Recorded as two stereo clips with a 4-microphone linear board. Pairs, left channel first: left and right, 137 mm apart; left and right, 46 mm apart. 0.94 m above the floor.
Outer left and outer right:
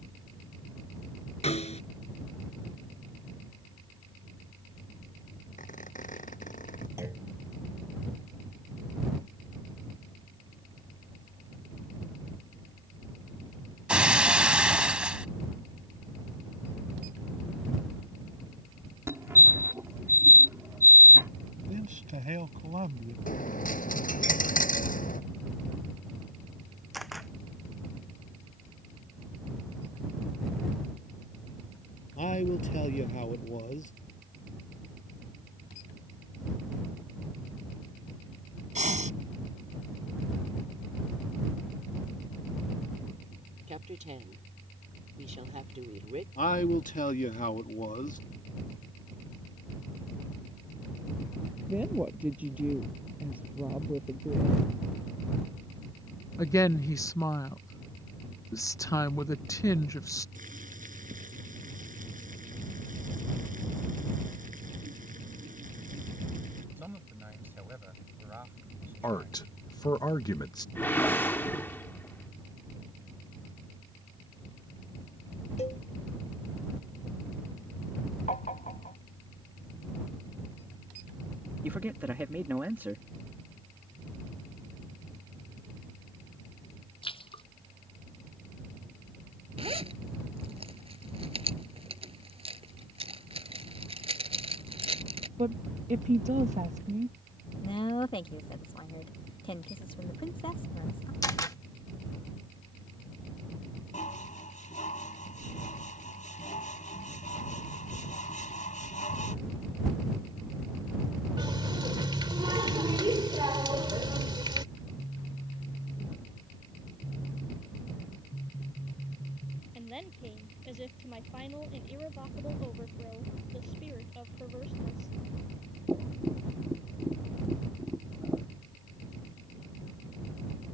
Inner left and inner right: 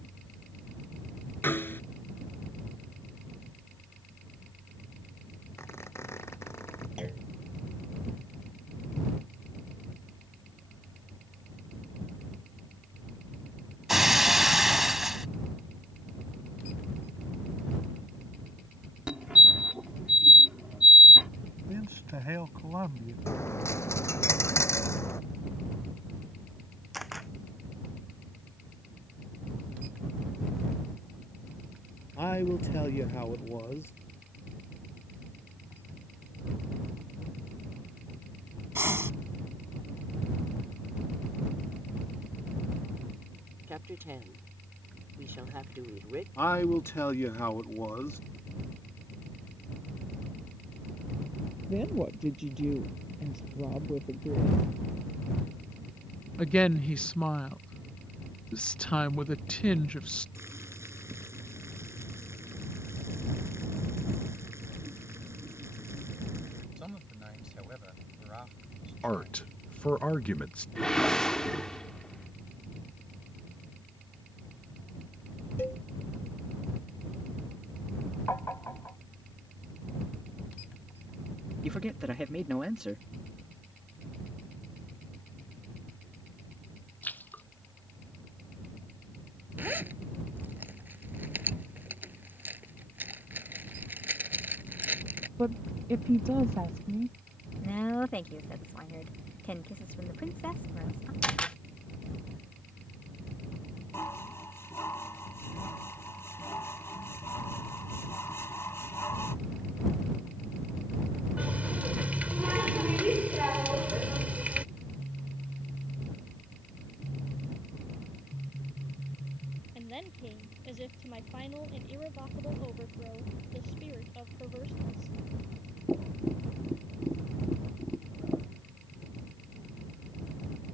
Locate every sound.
1.4 s a snare drum: 50° left (ahead or behind)
5.6 s a squeak: 70° left (ahead or behind)
7.0 s a clunk: 20° right (ahead or behind)
13.9 s breaking glass: 10° right (ahead or behind)
19.1 s a fire alarm: 20° right (ahead or behind)
21.7 s a man speaking: 65° right (ahead or behind)
23.3 s a dropped coin: 80° left
26.9 s a camera shutter: centre (ahead or behind)
32.2 s a man speaking: 65° left (ahead or behind)
38.8 s breathing: 60° right (ahead or behind)
43.7 s a woman speaking: 55° right (ahead or behind)
46.4 s a man speaking: 70° left (ahead or behind)
51.7 s a woman speaking: 10° right (ahead or behind)
56.4 s a woman speaking: 25° left (ahead or behind)
60.4 s boiling: 75° right (ahead or behind)
66.8 s a man speaking: 15° right (ahead or behind)
69.0 s a man speaking: 30° left (ahead or behind)
70.8 s a whoosh: 15° left (ahead or behind)
75.6 s a cowbell: 50° left (ahead or behind)
78.3 s tapping: 65° left (ahead or behind)
81.6 s a man speaking: 15° right (ahead or behind)
87.0 s a splash: 40° left (ahead or behind)
89.6 s a zipper: 45° right (ahead or behind)
95.4 s a woman speaking: 60° right (ahead or behind)
97.6 s a woman speaking: 40° left (ahead or behind)
101.2 s a camera shutter: 25° left (ahead or behind)
103.9 s dishes clattering: 65° left (ahead or behind)
111.4 s a running tap: 35° right (ahead or behind)
114.8 s a phone buzzing: 15° left (ahead or behind)
119.8 s a woman speaking: 5° right (ahead or behind)
125.9 s tapping: 15° right (ahead or behind)